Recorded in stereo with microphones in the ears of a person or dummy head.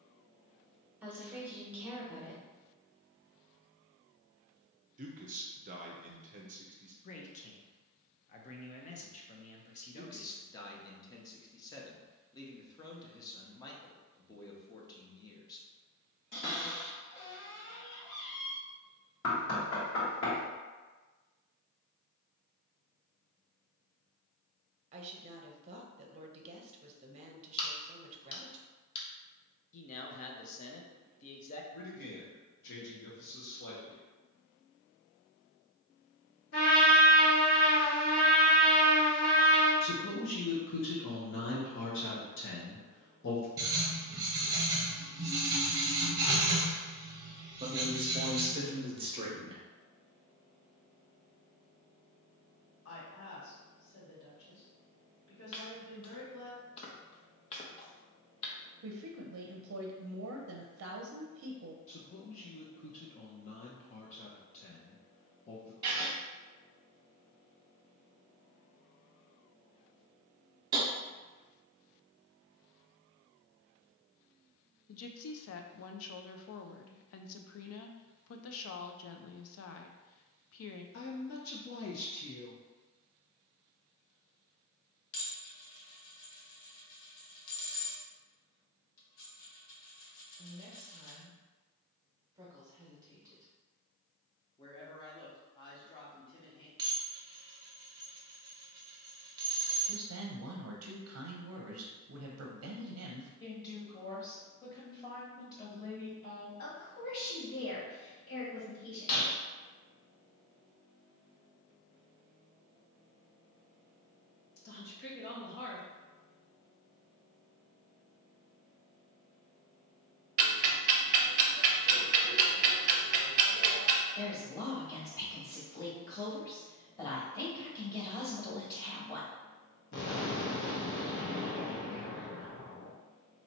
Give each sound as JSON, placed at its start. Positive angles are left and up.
{"t": 1.0, "sound": "a woman speaking", "side_deg": -5, "distance_m": 1.1}
{"t": 5.0, "sound": "a man speaking", "side_deg": -40, "distance_m": 0.5}
{"t": 7.0, "sound": "a man speaking", "side_deg": 35, "distance_m": 0.6}
{"t": 9.9, "sound": "a man speaking", "side_deg": 15, "distance_m": 0.8}
{"t": 16.3, "sound": "a cupboard door", "side_deg": 45, "distance_m": 1.8}
{"t": 19.2, "sound": "knocking", "side_deg": 70, "distance_m": 1.5}
{"t": 24.9, "sound": "a woman speaking", "side_deg": -35, "distance_m": 0.7}
{"t": 27.6, "sound": "a crack", "side_deg": 30, "distance_m": 0.9}
{"t": 29.7, "sound": "a man speaking", "side_deg": 40, "distance_m": 0.7}
{"t": 31.7, "sound": "a man speaking", "side_deg": 65, "distance_m": 1.3}
{"t": 36.5, "sound": "a trumpet", "side_deg": 60, "distance_m": 1.7}
{"t": 39.8, "sound": "a man speaking", "side_deg": 60, "distance_m": 0.8}
{"t": 43.6, "sound": "writing", "side_deg": -20, "distance_m": 1.0}
{"t": 47.6, "sound": "a man speaking", "side_deg": -25, "distance_m": 0.8}
{"t": 52.9, "sound": "a woman speaking", "side_deg": 80, "distance_m": 1.9}
{"t": 55.5, "sound": "chopping", "side_deg": 35, "distance_m": 0.7}
{"t": 58.8, "sound": "a woman speaking", "side_deg": -75, "distance_m": 0.5}
{"t": 61.9, "sound": "a man speaking", "side_deg": 40, "distance_m": 0.6}
{"t": 65.8, "sound": "writing", "side_deg": -25, "distance_m": 1.1}
{"t": 70.7, "sound": "tapping", "side_deg": -25, "distance_m": 1.1}
{"t": 74.9, "sound": "a woman speaking", "side_deg": 80, "distance_m": 0.5}
{"t": 80.9, "sound": "a woman speaking", "side_deg": 70, "distance_m": 1.3}
{"t": 85.1, "sound": "dishes clattering", "side_deg": 80, "distance_m": 1.1}
{"t": 90.4, "sound": "a woman speaking", "side_deg": -20, "distance_m": 1.1}
{"t": 94.6, "sound": "a man speaking", "side_deg": 25, "distance_m": 1.0}
{"t": 96.8, "sound": "dishes clattering", "side_deg": -20, "distance_m": 0.8}
{"t": 99.9, "sound": "a man speaking", "side_deg": -75, "distance_m": 0.6}
{"t": 103.4, "sound": "a woman speaking", "side_deg": 20, "distance_m": 1.2}
{"t": 106.6, "sound": "a woman speaking", "side_deg": 65, "distance_m": 1.5}
{"t": 109.1, "sound": "breaking glass", "side_deg": 55, "distance_m": 0.9}
{"t": 114.6, "sound": "a woman speaking", "side_deg": 50, "distance_m": 1.1}
{"t": 120.4, "sound": "ticking", "side_deg": -45, "distance_m": 0.6}
{"t": 124.2, "sound": "a woman speaking", "side_deg": 20, "distance_m": 1.2}
{"t": 129.9, "sound": "an explosion", "side_deg": 60, "distance_m": 1.1}